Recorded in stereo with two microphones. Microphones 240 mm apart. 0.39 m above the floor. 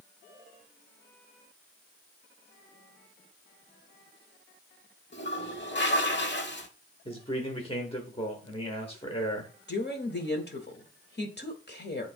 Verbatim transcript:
His breathing became difficult, and he asked for air. During the interval, he took care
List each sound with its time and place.
5.1 s a toilet flushing: 50° left (ahead or behind), 0.9 m
7.0 s a man speaking: 25° left (ahead or behind), 1.1 m
9.7 s a woman speaking: 45° left (ahead or behind), 1.2 m